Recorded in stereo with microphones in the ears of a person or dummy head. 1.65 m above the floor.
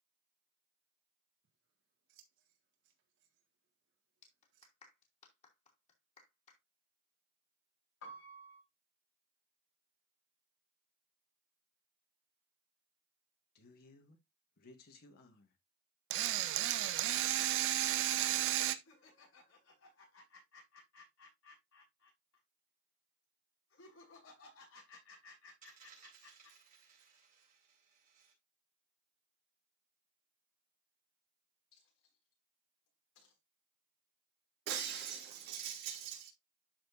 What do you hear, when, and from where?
1.4 s scissors: 60° right (ahead or behind), 1.8 m
4.2 s a clap: 40° left (ahead or behind), 3 m
8.0 s a piano: 70° left (ahead or behind), 3.5 m
13.6 s a man speaking: 55° left (ahead or behind), 1.4 m
16.1 s a drill: 70° right (ahead or behind), 0.9 m
18.9 s laughter: 80° left, 5.5 m
25.6 s a dropped coin: 45° right (ahead or behind), 3.5 m
31.7 s a dropped coin: 75° left (ahead or behind), 6 m
34.7 s breaking glass: 60° right (ahead or behind), 3.5 m